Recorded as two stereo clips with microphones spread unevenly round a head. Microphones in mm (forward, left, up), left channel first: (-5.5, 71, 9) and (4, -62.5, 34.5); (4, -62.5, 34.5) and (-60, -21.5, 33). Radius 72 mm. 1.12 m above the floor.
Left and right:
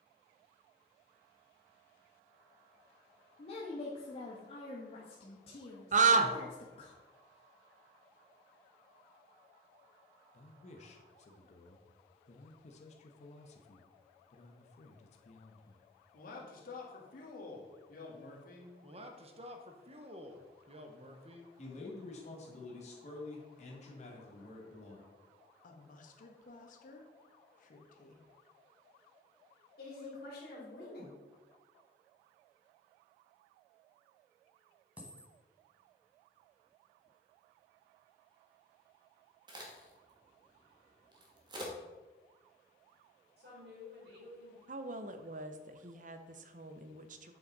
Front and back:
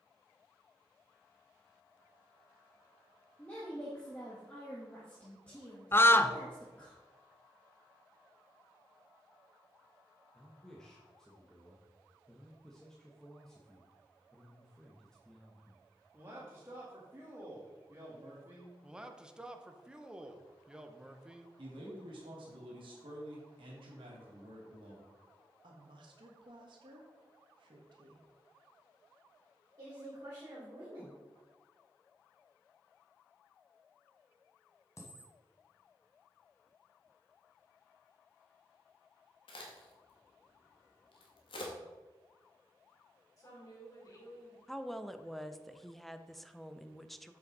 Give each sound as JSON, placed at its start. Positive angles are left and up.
{"t": 3.4, "sound": "a woman speaking", "azimuth_deg": 45, "distance_m": 1.2}
{"t": 5.9, "sound": "a scream", "azimuth_deg": -80, "distance_m": 0.7}
{"t": 10.3, "sound": "a man speaking", "azimuth_deg": 50, "distance_m": 0.9}
{"t": 16.1, "sound": "a man speaking", "azimuth_deg": 80, "distance_m": 2.0}
{"t": 18.8, "sound": "a man speaking", "azimuth_deg": -135, "distance_m": 0.9}
{"t": 21.6, "sound": "a man speaking", "azimuth_deg": 135, "distance_m": 2.5}
{"t": 25.6, "sound": "a woman speaking", "azimuth_deg": 120, "distance_m": 1.4}
{"t": 29.8, "sound": "a woman speaking", "azimuth_deg": 95, "distance_m": 3.0}
{"t": 35.0, "sound": "a dropped coin", "azimuth_deg": -35, "distance_m": 1.1}
{"t": 39.5, "sound": "a crack", "azimuth_deg": -25, "distance_m": 1.6}
{"t": 43.4, "sound": "a woman speaking", "azimuth_deg": -75, "distance_m": 3.5}
{"t": 44.7, "sound": "a woman speaking", "azimuth_deg": -120, "distance_m": 0.7}